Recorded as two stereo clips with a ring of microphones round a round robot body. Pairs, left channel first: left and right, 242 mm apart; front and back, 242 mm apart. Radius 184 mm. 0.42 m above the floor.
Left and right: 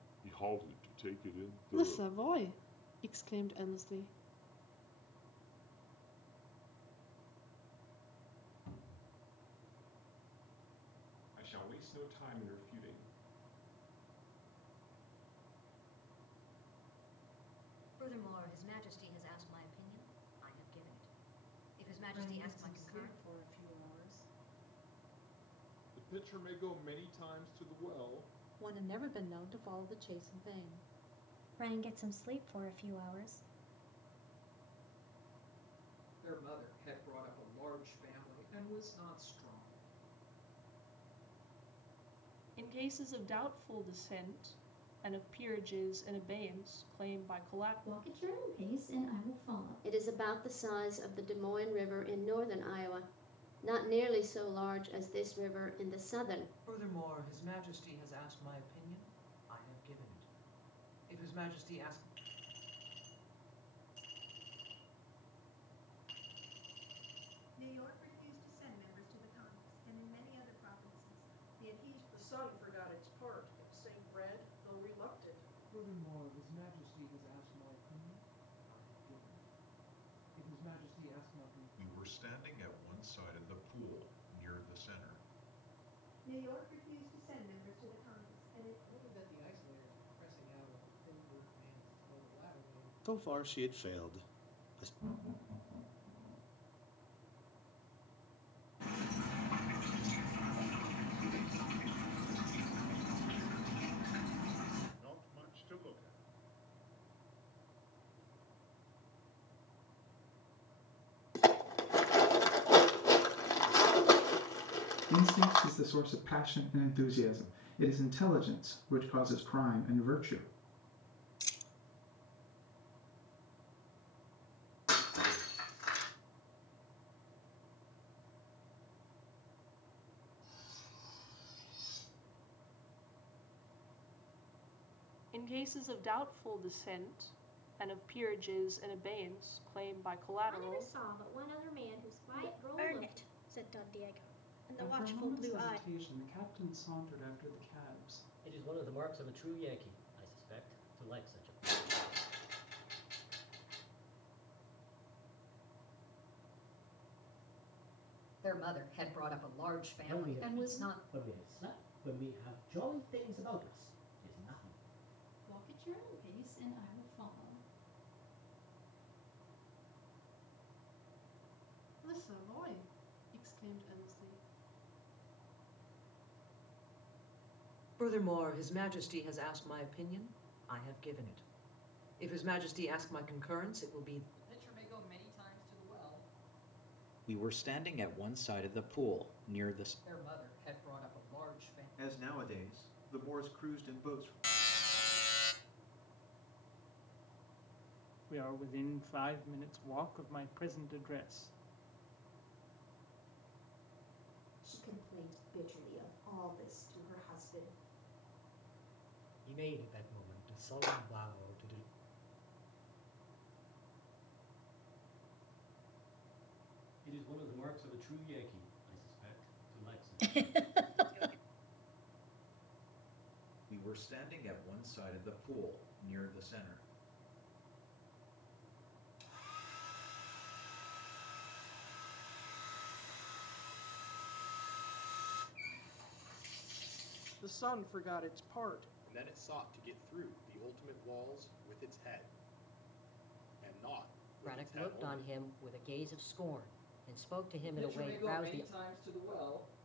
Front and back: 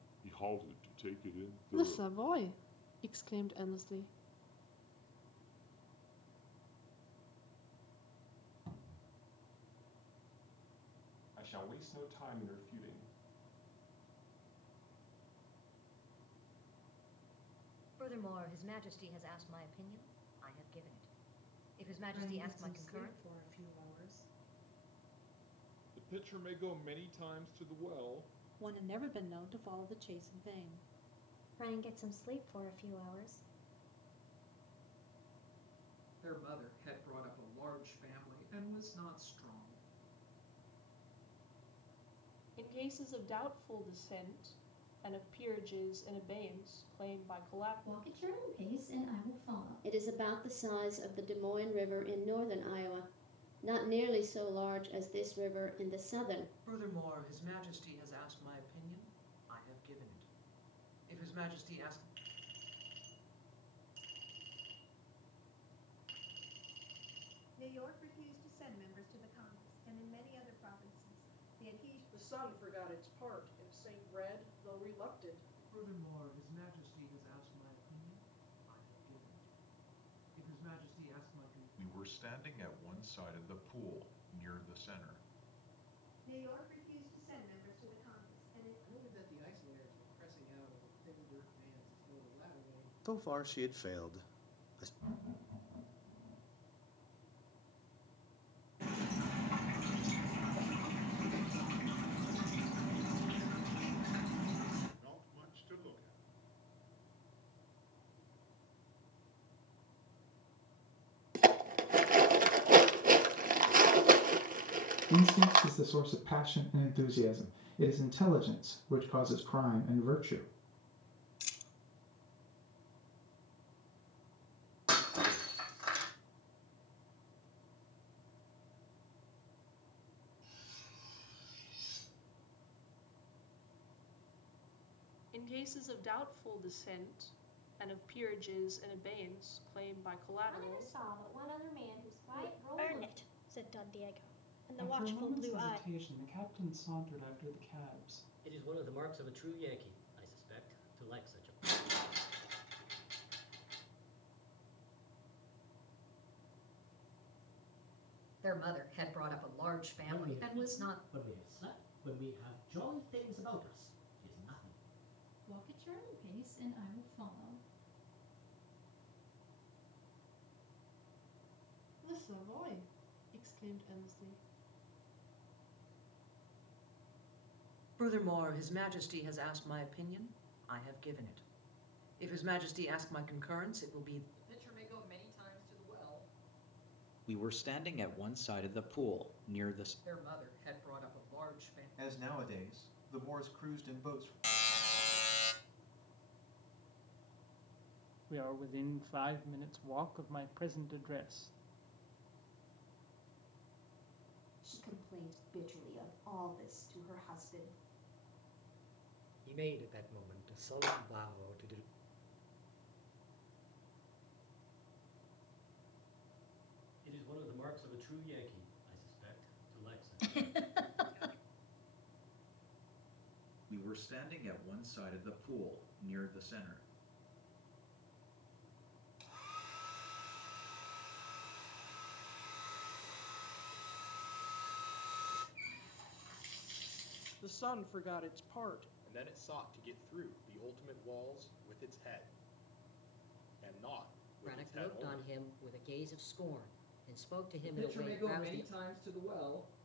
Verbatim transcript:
He halted to take it in. The Savoy! Exclaimed Annesley. I shall waste no time in refuting. Furthermore, His Majesty has asked my opinion. I have given it. If His Majesty asks my concurrence for a few hours. The pitcher may go many times to the well. One had never been known to follow the chase in vain. Try and get some sleep for a few hours. Their mother had brought up a large family and was not strong. In cases of doubtful descent and of peerages in abeyance claimed by collateral. Walk at your own pace and I will follow. It is about the size of the Des Moines River in northern Iowa, not nearly so large as this river in the southern. Furthermore, His Majesty has asked my opinion. I have given it. If His Majesty asks... New York refused to send members to the Congress, and in many other provinces, the adhesion... The sun forgot its part. It sang bread, though reluctant. Furthermore, His Majesty has asked my opinion. I have given it. If His Majesty asks my opinion... We were standing at one side of the pool, near the center. New York refused to send members to the Congress, and it... noted that the isolators were pressing out of the thin bird fans to flow the ladder way. So far, she had failed. Instinct is the source of passion and enthusiasm. It is intelligence which causes crime and virtue. In cases of doubtful descent and of peerages in abeyance claimed by collateral... I never saw but one other man whose quiet role... Earn it, said Don Diego. And the After watchful blue eye. The captain sauntered after the cabs. It is one of the marks of a true Yankee, I suspect, to like such a place. Their mother had brought up a large family and was not... When we have slept, when we have jolly things about us, it is nothing. Walk at your own pace and I will follow. The Savoy! Exclaimed Annesley. Furthermore, His Majesty has asked my opinion. I have given it. If His Majesty asks my concurrence, it will be... The pitcher may go many times to the well. We were standing at one side of the pool, near the... Their mother had brought up a large family. As nowadays, the Moors cruised in boats. We are within five minutes' walk of my present address. She complained bitterly of all this to her husband. He made at that moment a sullen bow to the... It is one of the marks of a true Yankee, I suspect, to like such. We were standing at one side of the pool, near the center. The sun forgot its part. And then it sought to get through the ultimate walls with its head. And not with Braddock its head looked only. on him with a gaze of scorn, and spoke to him the in a way that roused the... times to the well.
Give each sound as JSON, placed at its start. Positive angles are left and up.
{"t": 0.2, "sound": "a man speaking", "azimuth_deg": 45, "distance_m": 1.1}
{"t": 1.7, "sound": "a woman speaking", "azimuth_deg": 50, "distance_m": 0.8}
{"t": 8.7, "sound": "a cupboard door", "azimuth_deg": 110, "distance_m": 1.2}
{"t": 11.4, "sound": "a man speaking", "azimuth_deg": 75, "distance_m": 3.0}
{"t": 18.0, "sound": "a woman speaking", "azimuth_deg": 95, "distance_m": 2.0}
{"t": 22.1, "sound": "a woman speaking", "azimuth_deg": 135, "distance_m": 6.5}
{"t": 26.0, "sound": "a man speaking", "azimuth_deg": 150, "distance_m": 1.0}
{"t": 28.6, "sound": "a woman speaking", "azimuth_deg": -145, "distance_m": 0.8}
{"t": 31.6, "sound": "a woman speaking", "azimuth_deg": -50, "distance_m": 0.9}
{"t": 36.2, "sound": "a woman speaking", "azimuth_deg": 155, "distance_m": 4.5}
{"t": 42.6, "sound": "a woman speaking", "azimuth_deg": -55, "distance_m": 0.9}
{"t": 47.9, "sound": "a woman speaking", "azimuth_deg": -145, "distance_m": 1.8}
{"t": 49.8, "sound": "a woman speaking", "azimuth_deg": 180, "distance_m": 1.3}
{"t": 56.7, "sound": "a woman speaking", "azimuth_deg": 170, "distance_m": 2.5}
{"t": 62.2, "sound": "a clink", "azimuth_deg": 175, "distance_m": 5.0}
{"t": 67.6, "sound": "a woman speaking", "azimuth_deg": 100, "distance_m": 2.5}
{"t": 72.1, "sound": "a woman speaking", "azimuth_deg": 110, "distance_m": 7.5}
{"t": 75.7, "sound": "a woman speaking", "azimuth_deg": -160, "distance_m": 5.0}
{"t": 81.8, "sound": "a man speaking", "azimuth_deg": 80, "distance_m": 3.5}
{"t": 86.2, "sound": "a woman speaking", "azimuth_deg": -165, "distance_m": 2.5}
{"t": 88.8, "sound": "a man speaking", "azimuth_deg": 165, "distance_m": 7.0}
{"t": 93.0, "sound": "a man speaking", "azimuth_deg": 60, "distance_m": 0.8}
{"t": 95.0, "sound": "laughter", "azimuth_deg": -170, "distance_m": 4.5}
{"t": 98.8, "sound": "dripping", "azimuth_deg": 130, "distance_m": 7.0}
{"t": 105.0, "sound": "a man speaking", "azimuth_deg": -175, "distance_m": 2.0}
{"t": 111.3, "sound": "dishes clattering", "azimuth_deg": 160, "distance_m": 0.7}
{"t": 115.1, "sound": "a man speaking", "azimuth_deg": 110, "distance_m": 4.0}
{"t": 121.4, "sound": "a dropped coin", "azimuth_deg": 15, "distance_m": 1.6}
{"t": 124.9, "sound": "breaking glass", "azimuth_deg": 110, "distance_m": 7.5}
{"t": 130.4, "sound": "cutlery clinking", "azimuth_deg": -155, "distance_m": 5.5}
{"t": 135.3, "sound": "a woman speaking", "azimuth_deg": -10, "distance_m": 1.1}
{"t": 140.5, "sound": "a woman speaking", "azimuth_deg": -125, "distance_m": 1.3}
{"t": 142.3, "sound": "a woman speaking", "azimuth_deg": 50, "distance_m": 1.6}
{"t": 144.8, "sound": "a woman speaking", "azimuth_deg": 120, "distance_m": 4.0}
{"t": 148.4, "sound": "a man speaking", "azimuth_deg": -170, "distance_m": 2.0}
{"t": 151.6, "sound": "a rattle", "azimuth_deg": 155, "distance_m": 4.5}
{"t": 158.4, "sound": "a woman speaking", "azimuth_deg": 160, "distance_m": 2.5}
{"t": 160.0, "sound": "a man speaking", "azimuth_deg": -145, "distance_m": 2.0}
{"t": 165.5, "sound": "a woman speaking", "azimuth_deg": 155, "distance_m": 8.0}
{"t": 172.0, "sound": "a woman speaking", "azimuth_deg": 125, "distance_m": 4.0}
{"t": 178.0, "sound": "a woman speaking", "azimuth_deg": 180, "distance_m": 1.6}
{"t": 184.4, "sound": "a man speaking", "azimuth_deg": 180, "distance_m": 4.0}
{"t": 187.3, "sound": "a man speaking", "azimuth_deg": 50, "distance_m": 1.3}
{"t": 190.1, "sound": "a woman speaking", "azimuth_deg": 160, "distance_m": 2.5}
{"t": 192.0, "sound": "a man speaking", "azimuth_deg": 105, "distance_m": 4.5}
{"t": 194.4, "sound": "a buzzer", "azimuth_deg": 60, "distance_m": 1.5}
{"t": 198.3, "sound": "a woman speaking", "azimuth_deg": 145, "distance_m": 0.8}
{"t": 204.6, "sound": "a woman speaking", "azimuth_deg": 90, "distance_m": 3.5}
{"t": 209.5, "sound": "a man speaking", "azimuth_deg": 145, "distance_m": 1.4}
{"t": 210.8, "sound": "a clap", "azimuth_deg": 150, "distance_m": 6.0}
{"t": 217.0, "sound": "a man speaking", "azimuth_deg": -175, "distance_m": 4.5}
{"t": 220.2, "sound": "a giggle", "azimuth_deg": -30, "distance_m": 0.6}
{"t": 223.7, "sound": "a man speaking", "azimuth_deg": 155, "distance_m": 4.5}
{"t": 229.2, "sound": "a hair dryer", "azimuth_deg": 95, "distance_m": 4.5}
{"t": 235.6, "sound": "a running tap", "azimuth_deg": 150, "distance_m": 3.0}
{"t": 237.4, "sound": "a woman speaking", "azimuth_deg": 40, "distance_m": 0.9}
{"t": 239.1, "sound": "a man speaking", "azimuth_deg": 55, "distance_m": 1.6}
{"t": 244.4, "sound": "a man speaking", "azimuth_deg": 10, "distance_m": 1.3}
{"t": 247.6, "sound": "a man speaking", "azimuth_deg": 145, "distance_m": 5.5}